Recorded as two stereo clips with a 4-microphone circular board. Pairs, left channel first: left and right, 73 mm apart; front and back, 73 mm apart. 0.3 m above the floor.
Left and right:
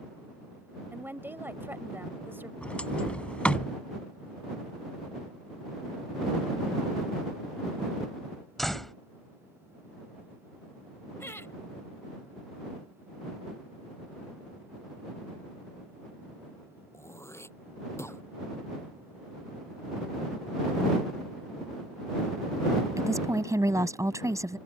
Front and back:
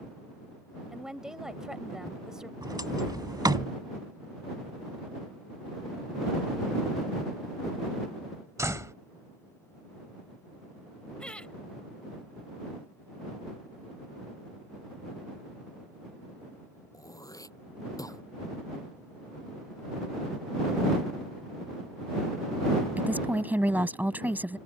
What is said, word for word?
And when daylight threatened them, the sur- At this point, Henry lost all trace of the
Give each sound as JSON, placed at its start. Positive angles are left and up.
{"t": 0.9, "sound": "a woman speaking", "azimuth_deg": -105}
{"t": 2.6, "sound": "a sliding door", "azimuth_deg": 160}
{"t": 8.6, "sound": "a door slam", "azimuth_deg": 175}
{"t": 11.2, "sound": "laughter", "azimuth_deg": 65}
{"t": 16.9, "sound": "throat clearing", "azimuth_deg": 35}
{"t": 23.0, "sound": "a woman speaking", "azimuth_deg": -120}